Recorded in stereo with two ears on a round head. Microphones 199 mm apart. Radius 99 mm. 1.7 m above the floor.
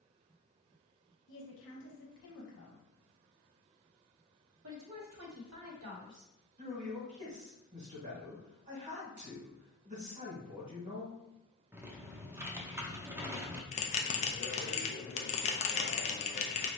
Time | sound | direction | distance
1.3 | a woman speaking | 60° left (ahead or behind) | 1.2 m
4.6 | a woman speaking | 75° right (ahead or behind) | 1.2 m
6.6 | a man speaking | 20° right (ahead or behind) | 1.7 m
11.7 | typing on a keyboard | 10° right (ahead or behind) | 0.6 m
13.7 | a bell | 30° left (ahead or behind) | 0.5 m